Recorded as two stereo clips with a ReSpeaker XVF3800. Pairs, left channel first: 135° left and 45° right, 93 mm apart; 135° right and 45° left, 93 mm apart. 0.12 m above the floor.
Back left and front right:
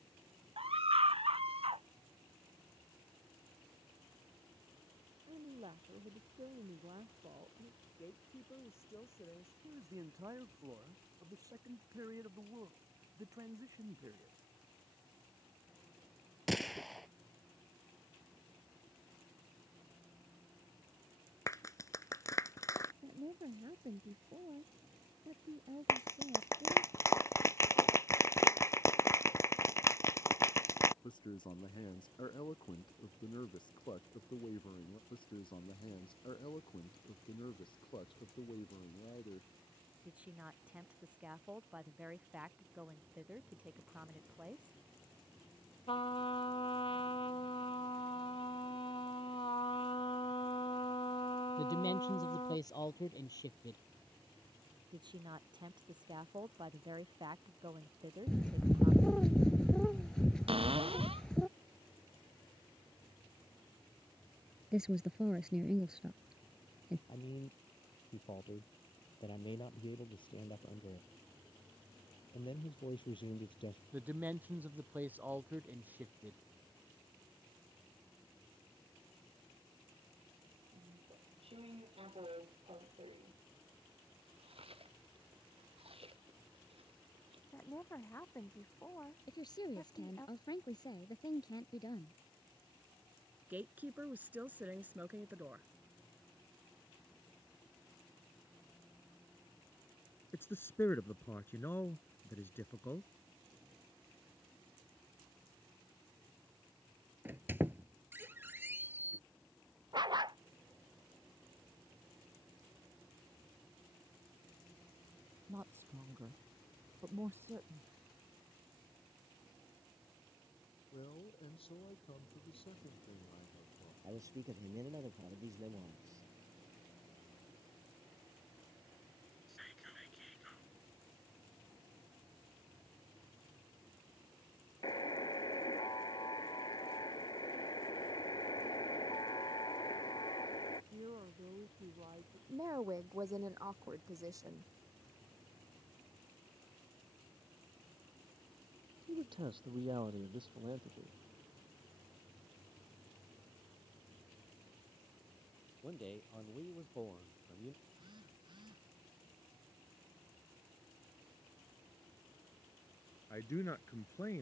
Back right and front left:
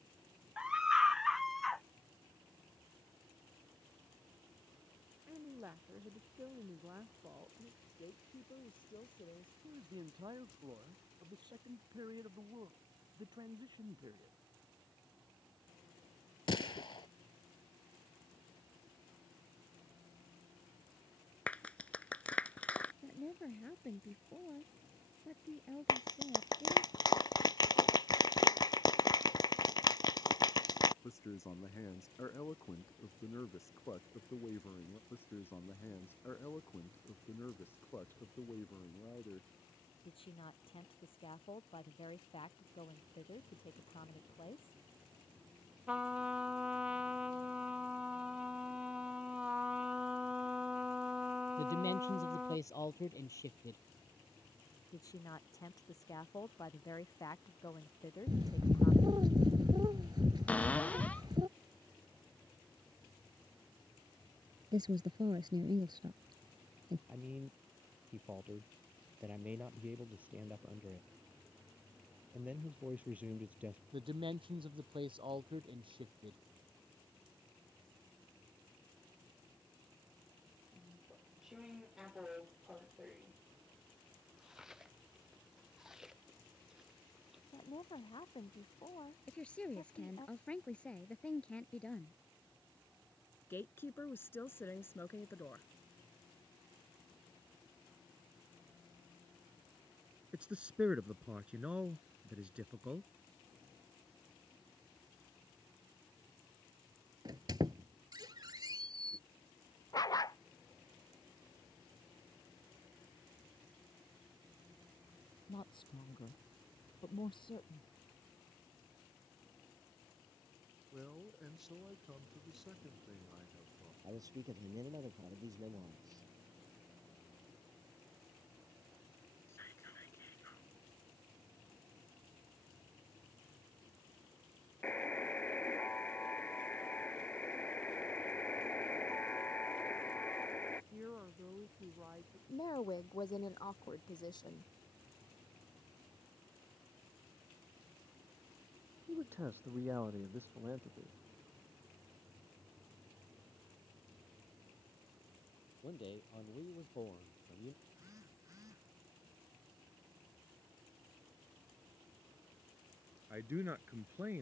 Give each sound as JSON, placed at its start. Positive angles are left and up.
{"t": 0.6, "sound": "a scream", "azimuth_deg": -35}
{"t": 5.3, "sound": "a woman speaking", "azimuth_deg": -20}
{"t": 8.0, "sound": "a woman speaking", "azimuth_deg": -165}
{"t": 9.6, "sound": "a man speaking", "azimuth_deg": 5}
{"t": 16.5, "sound": "a gunshot", "azimuth_deg": -135}
{"t": 21.5, "sound": "a clap", "azimuth_deg": 160}
{"t": 23.0, "sound": "a woman speaking", "azimuth_deg": -55}
{"t": 25.9, "sound": "a clap", "azimuth_deg": -170}
{"t": 31.0, "sound": "a man speaking", "azimuth_deg": 170}
{"t": 35.1, "sound": "a man speaking", "azimuth_deg": 160}
{"t": 40.0, "sound": "a woman speaking", "azimuth_deg": -120}
{"t": 45.9, "sound": "a trumpet", "azimuth_deg": 125}
{"t": 51.6, "sound": "a man speaking", "azimuth_deg": 175}
{"t": 54.9, "sound": "a woman speaking", "azimuth_deg": -85}
{"t": 58.3, "sound": "a bird", "azimuth_deg": 55}
{"t": 60.5, "sound": "a cupboard door", "azimuth_deg": -60}
{"t": 64.7, "sound": "a woman speaking", "azimuth_deg": 35}
{"t": 67.1, "sound": "a man speaking", "azimuth_deg": 120}
{"t": 73.9, "sound": "a man speaking", "azimuth_deg": 25}
{"t": 80.7, "sound": "chewing", "azimuth_deg": -40}
{"t": 87.5, "sound": "a woman speaking", "azimuth_deg": -160}
{"t": 89.3, "sound": "a woman speaking", "azimuth_deg": 150}
{"t": 93.5, "sound": "a woman speaking", "azimuth_deg": -100}
{"t": 100.3, "sound": "a man speaking", "azimuth_deg": 105}
{"t": 107.2, "sound": "a squeak", "azimuth_deg": 15}
{"t": 109.9, "sound": "a dog barking", "azimuth_deg": -85}
{"t": 115.5, "sound": "a woman speaking", "azimuth_deg": -110}
{"t": 120.9, "sound": "a man speaking", "azimuth_deg": 130}
{"t": 124.0, "sound": "a man speaking", "azimuth_deg": 5}
{"t": 129.5, "sound": "whispering", "azimuth_deg": -140}
{"t": 134.8, "sound": "a buzzer", "azimuth_deg": 155}
{"t": 140.9, "sound": "a woman speaking", "azimuth_deg": -30}
{"t": 142.5, "sound": "a woman speaking", "azimuth_deg": -100}
{"t": 149.1, "sound": "a man speaking", "azimuth_deg": -20}
{"t": 155.8, "sound": "a man speaking", "azimuth_deg": -145}
{"t": 157.8, "sound": "a phone buzzing", "azimuth_deg": -10}
{"t": 163.3, "sound": "a man speaking", "azimuth_deg": 95}